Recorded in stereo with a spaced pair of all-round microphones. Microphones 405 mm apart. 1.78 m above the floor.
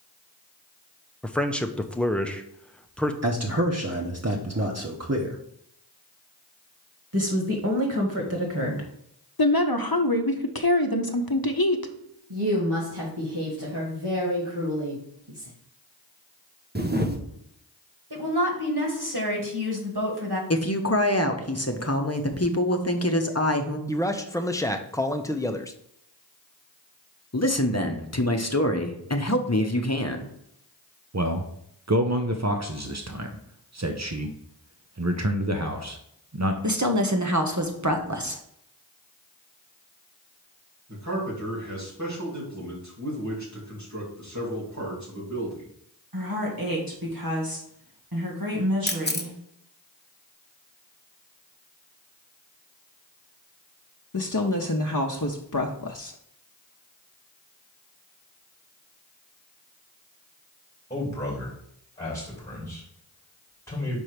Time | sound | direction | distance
1.2 | a man speaking | 5° left (ahead or behind) | 0.7 m
3.2 | a man speaking | 40° right (ahead or behind) | 0.9 m
7.1 | a woman speaking | 50° right (ahead or behind) | 1.3 m
9.4 | a woman speaking | 60° left (ahead or behind) | 0.7 m
12.3 | a woman speaking | 70° right (ahead or behind) | 1.8 m
16.8 | a camera shutter | 25° right (ahead or behind) | 0.8 m
18.1 | a woman speaking | 70° right (ahead or behind) | 1.9 m
20.5 | a woman speaking | 35° left (ahead or behind) | 0.8 m
23.9 | a man speaking | 10° left (ahead or behind) | 0.6 m
27.3 | a man speaking | 40° left (ahead or behind) | 0.8 m
31.1 | a man speaking | 40° right (ahead or behind) | 0.7 m
36.6 | a woman speaking | 45° right (ahead or behind) | 1.0 m
40.9 | a man speaking | 45° right (ahead or behind) | 3 m
46.1 | a woman speaking | 55° right (ahead or behind) | 1.5 m
48.9 | a camera shutter | 25° left (ahead or behind) | 0.6 m
54.1 | a woman speaking | 50° left (ahead or behind) | 0.6 m
60.9 | a man speaking | 10° left (ahead or behind) | 3 m